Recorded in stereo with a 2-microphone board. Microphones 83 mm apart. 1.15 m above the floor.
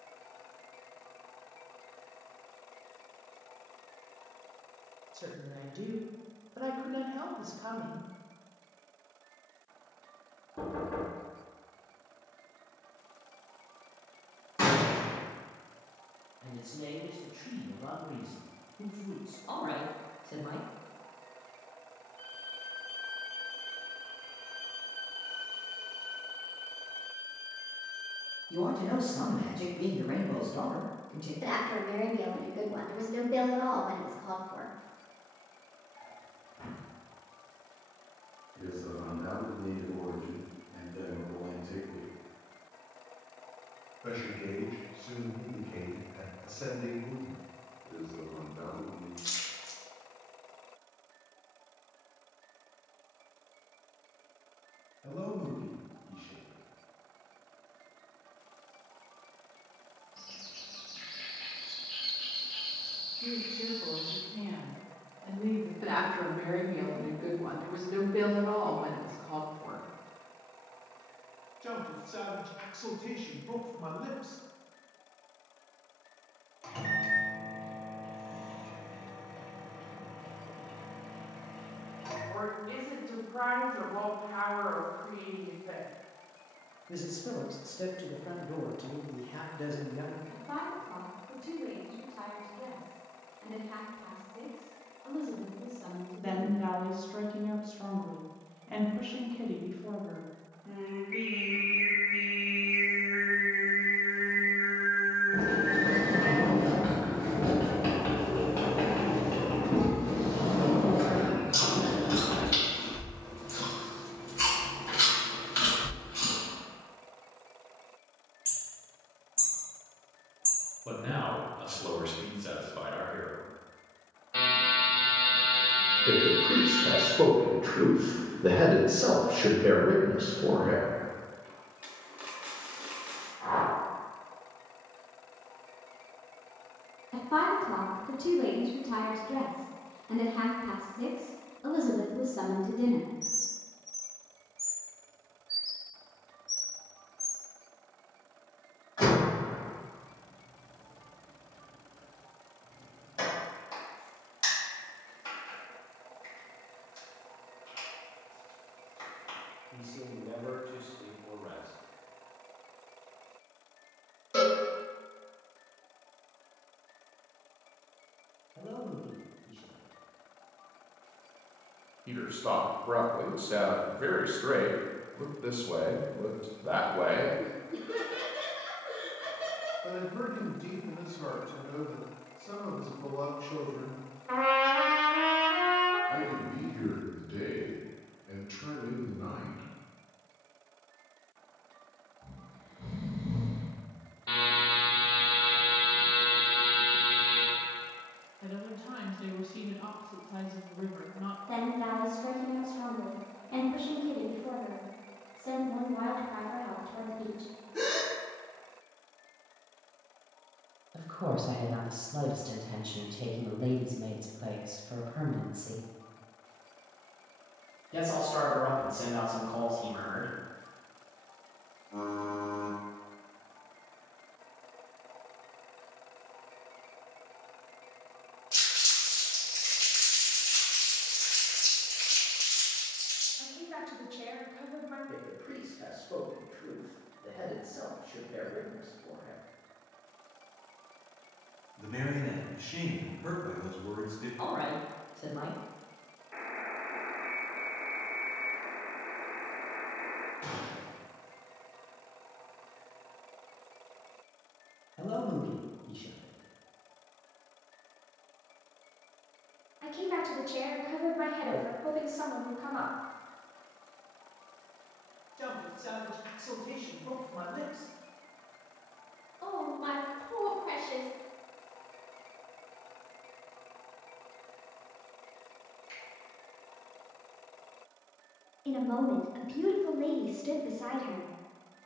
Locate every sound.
5.1 s a woman speaking: 50° right (ahead or behind), 0.5 m
10.6 s knocking: 45° left (ahead or behind), 1.5 m
14.6 s a gunshot: 45° left (ahead or behind), 1.6 m
16.4 s a man speaking: 50° left (ahead or behind), 0.5 m
19.5 s a woman speaking: 60° left (ahead or behind), 0.7 m
22.2 s a violin: 30° left (ahead or behind), 1.0 m
28.5 s a man speaking: 75° left (ahead or behind), 0.7 m
31.4 s a woman speaking: 40° left (ahead or behind), 0.8 m
36.0 s a drawer: 60° left (ahead or behind), 1.5 m
38.5 s a man speaking: 70° left (ahead or behind), 1.2 m
44.0 s a man speaking: 30° left (ahead or behind), 1.0 m
47.9 s a man speaking: 30° left (ahead or behind), 0.9 m
49.2 s a splash: 45° left (ahead or behind), 0.5 m
55.0 s a man speaking: 50° left (ahead or behind), 1.5 m
60.2 s a bird: centre (ahead or behind), 0.6 m
63.2 s a woman speaking: 75° left (ahead or behind), 1.6 m
65.8 s a woman speaking: 80° left, 1.4 m
71.6 s a man speaking: 5° left (ahead or behind), 0.7 m
76.6 s a microwave: 5° left (ahead or behind), 0.8 m
82.3 s a woman speaking: 60° left (ahead or behind), 1.4 m
86.9 s a man speaking: 45° left (ahead or behind), 0.7 m
90.3 s a woman speaking: 10° right (ahead or behind), 0.8 m
96.2 s a woman speaking: 5° left (ahead or behind), 0.6 m
100.7 s singing: centre (ahead or behind), 0.9 m
105.3 s a sliding door: 30° left (ahead or behind), 1.2 m
111.5 s chewing: 35° left (ahead or behind), 1.2 m
118.5 s hammering: 25° right (ahead or behind), 0.9 m
120.8 s a man speaking: 5° right (ahead or behind), 0.8 m
124.3 s a buzzer: 35° left (ahead or behind), 1.2 m
126.1 s a man speaking: 15° right (ahead or behind), 0.6 m
131.4 s a dropped coin: 20° right (ahead or behind), 0.6 m
133.4 s a whoosh: 50° left (ahead or behind), 1.4 m
137.1 s a woman speaking: 70° left (ahead or behind), 1.3 m
143.2 s a bird: 45° left (ahead or behind), 0.7 m
149.0 s a door slam: 65° left (ahead or behind), 1.8 m
153.7 s a crack: 65° left (ahead or behind), 1.7 m
159.7 s a man speaking: 25° right (ahead or behind), 0.7 m
164.3 s a cowbell: 50° left (ahead or behind), 1.7 m
168.6 s a man speaking: centre (ahead or behind), 1.0 m
172.1 s a man speaking: 20° right (ahead or behind), 0.6 m
177.4 s laughter: 20° right (ahead or behind), 1.1 m
179.8 s a man speaking: 30° left (ahead or behind), 0.9 m
184.3 s a trumpet: 20° right (ahead or behind), 0.6 m
186.1 s a man speaking: 70° left (ahead or behind), 1.7 m
192.2 s snoring: 40° left (ahead or behind), 1.4 m
194.3 s a buzzer: 60° left (ahead or behind), 1.1 m
198.4 s a woman speaking: 75° left (ahead or behind), 0.8 m
201.5 s a woman speaking: 60° left (ahead or behind), 1.5 m
207.7 s a gasp: 5° right (ahead or behind), 1.1 m
210.9 s a woman speaking: 65° right (ahead or behind), 0.5 m
217.9 s a man speaking: 60° left (ahead or behind), 1.2 m
221.9 s typing on a keyboard: 80° left, 1.9 m
228.5 s crumpling: 60° left (ahead or behind), 2.0 m
233.4 s a woman speaking: 5° right (ahead or behind), 1.1 m
235.1 s a man speaking: 30° left (ahead or behind), 0.9 m
241.8 s a man speaking: 35° left (ahead or behind), 1.2 m
244.4 s a woman speaking: 45° left (ahead or behind), 0.8 m
246.3 s a buzzer: centre (ahead or behind), 0.7 m
250.4 s a gunshot: 20° left (ahead or behind), 0.9 m
255.0 s a man speaking: 65° left (ahead or behind), 0.8 m
259.8 s a woman speaking: 35° right (ahead or behind), 1.0 m
265.4 s a man speaking: 75° left (ahead or behind), 1.5 m
269.4 s a woman speaking: 55° left (ahead or behind), 1.0 m
275.9 s a finger snap: 85° left, 1.6 m
278.6 s a woman speaking: 5° left (ahead or behind), 0.8 m